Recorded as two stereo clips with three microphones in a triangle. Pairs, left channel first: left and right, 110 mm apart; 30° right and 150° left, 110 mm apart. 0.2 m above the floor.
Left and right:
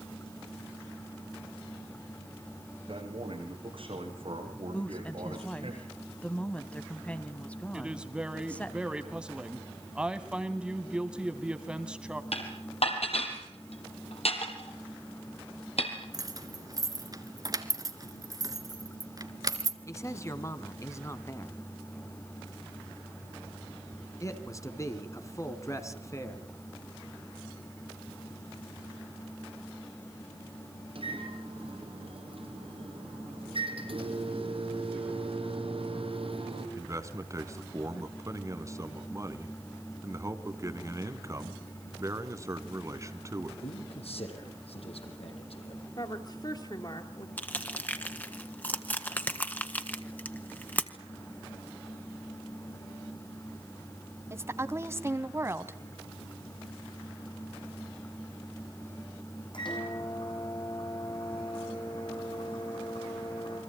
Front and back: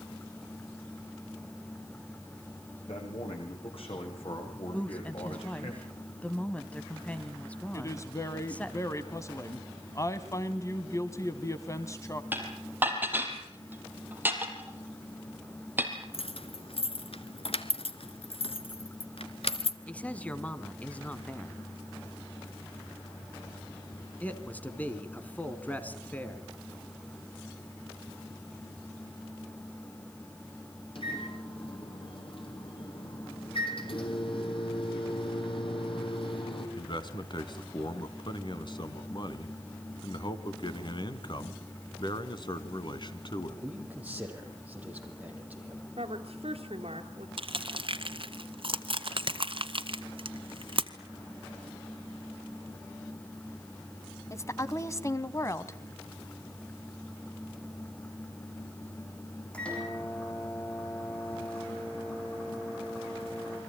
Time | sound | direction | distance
2.9 | a man speaking | 55° right | 9 m
4.7 | a woman speaking | 30° left | 1.3 m
7.7 | a woman speaking | 20° right | 1.2 m
12.3 | dishes clattering | 80° left | 4.5 m
16.1 | keys jangling | 40° right | 1.8 m
19.9 | a man speaking | 40° left | 1.7 m
24.2 | a man speaking | 40° left | 2.5 m
30.9 | a microwave | 65° right | 5.5 m
36.8 | a man speaking | 40° right | 2 m
43.6 | a man speaking | 75° left | 6.5 m
46.0 | a woman speaking | 135° left | 3 m
47.4 | crushing | 160° left | 1.7 m
54.3 | a woman speaking | 55° right | 1.3 m
59.5 | a microwave | 50° left | 8.5 m